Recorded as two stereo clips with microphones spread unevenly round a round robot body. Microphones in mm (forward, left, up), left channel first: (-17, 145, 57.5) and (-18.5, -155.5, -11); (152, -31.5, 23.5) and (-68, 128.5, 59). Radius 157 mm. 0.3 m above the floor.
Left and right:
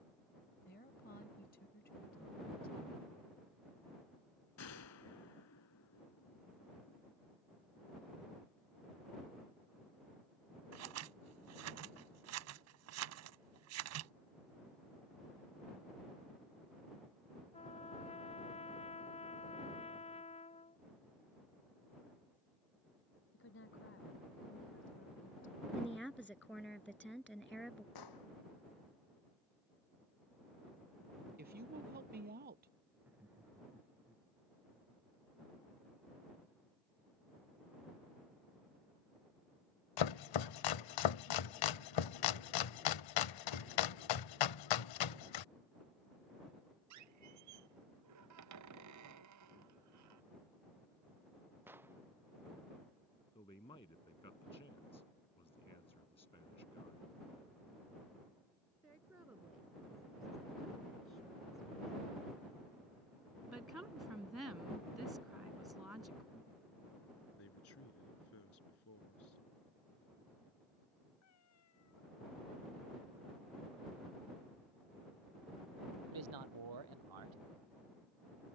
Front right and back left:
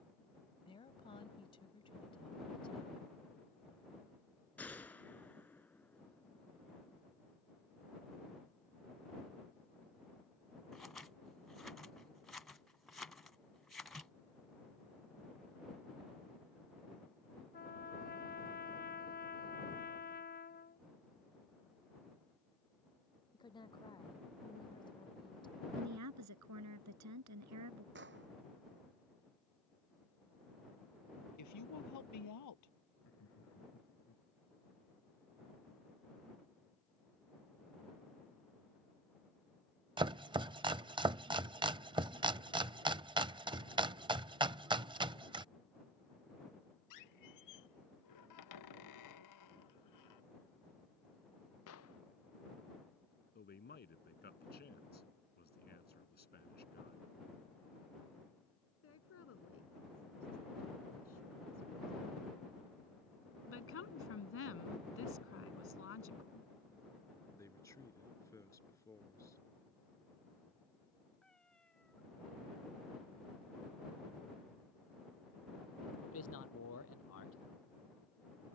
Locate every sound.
0.7 s a woman speaking: 25° left
4.6 s a gunshot: 50° left
10.7 s scissors: 125° right
17.5 s a trumpet: 20° left
23.3 s a woman speaking: 35° left
25.8 s a woman speaking: straight behind
27.9 s an explosion: 95° left
31.4 s a woman speaking: 30° right
33.0 s laughter: 5° right
40.0 s chopping: 70° left
46.9 s a squeak: 55° right
51.7 s an explosion: 5° right
53.4 s a man speaking: 15° left
58.8 s a woman speaking: 5° right
63.5 s a woman speaking: 5° right
67.3 s a man speaking: 40° left
71.2 s a cat meowing: 50° left
76.1 s a man speaking: 80° right